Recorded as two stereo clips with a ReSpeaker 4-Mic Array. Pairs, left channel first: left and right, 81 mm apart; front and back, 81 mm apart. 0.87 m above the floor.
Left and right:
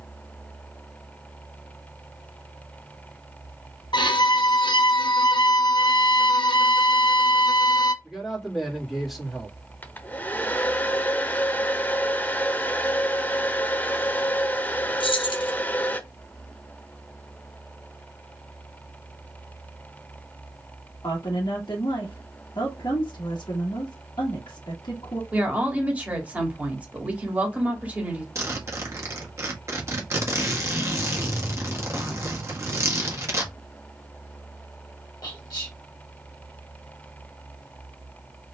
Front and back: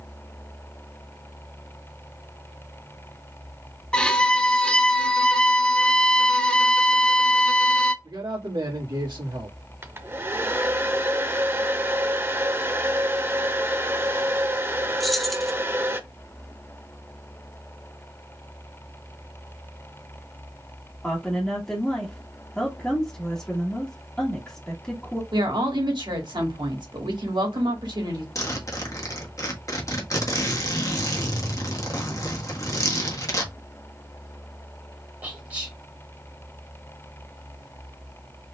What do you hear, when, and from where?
3.9 s a violin: 80° left, 0.7 m
8.0 s a man speaking: straight behind, 1.6 m
9.8 s a hair dryer: 145° left, 0.6 m
15.0 s keys jangling: 90° left, 1.0 m
21.0 s a woman speaking: 75° left, 1.3 m
25.3 s a woman speaking: 160° right, 1.9 m
28.4 s a zipper: 40° right, 1.5 m
35.2 s whispering: 115° left, 1.7 m